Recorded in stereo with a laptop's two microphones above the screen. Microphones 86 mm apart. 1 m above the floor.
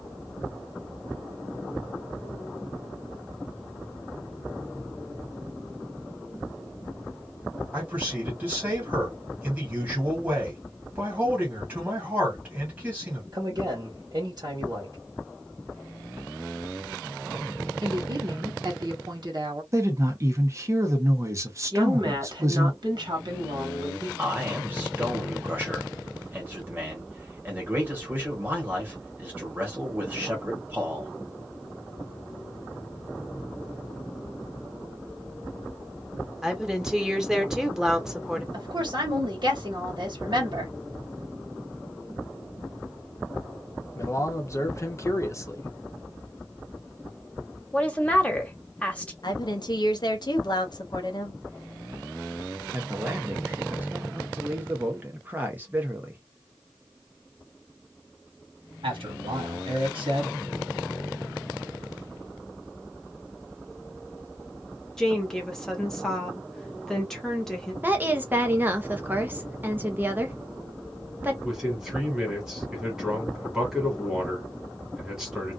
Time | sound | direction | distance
7.7 | a man speaking | 15° right (ahead or behind) | 1.5 m
13.3 | a man speaking | 55° right (ahead or behind) | 1.2 m
17.8 | a woman speaking | 55° right (ahead or behind) | 1.1 m
19.7 | a woman speaking | 35° right (ahead or behind) | 0.8 m
21.7 | a woman speaking | 55° right (ahead or behind) | 1.3 m
24.2 | a man speaking | 25° right (ahead or behind) | 1.3 m
36.4 | a woman speaking | 5° right (ahead or behind) | 1.0 m
38.5 | a woman speaking | 60° right (ahead or behind) | 1.2 m
44.0 | a man speaking | 35° left (ahead or behind) | 0.7 m
47.7 | a woman speaking | 15° left (ahead or behind) | 1.0 m
49.2 | a woman speaking | 55° left (ahead or behind) | 0.5 m
52.7 | a man speaking | 20° right (ahead or behind) | 0.7 m
58.8 | a man speaking | 75° right (ahead or behind) | 1.5 m
65.0 | a woman speaking | 5° left (ahead or behind) | 0.9 m
67.8 | a woman speaking | 20° right (ahead or behind) | 0.5 m
71.4 | a man speaking | 5° right (ahead or behind) | 1.4 m